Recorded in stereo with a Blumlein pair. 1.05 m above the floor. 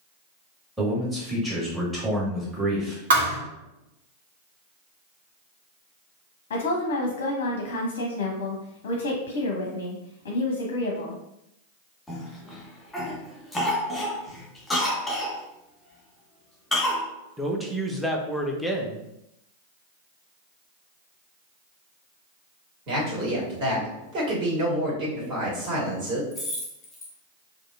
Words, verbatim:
The woman's features were torn with grief. I told him I was going on to Constantinople and would take Peter with me, and he was agreeable. Don't use that word again. Naturally, after that, there could be no more dignified silences.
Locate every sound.
0.8 s a man speaking: 5° right, 1.4 m
3.1 s a thud: 60° right, 1.0 m
6.5 s a woman speaking: 55° left, 0.6 m
12.1 s a cough: 10° left, 1.3 m
17.4 s a woman speaking: straight ahead, 0.6 m
22.9 s a man speaking: 40° right, 1.7 m
26.3 s keys jangling: 5° left, 1.0 m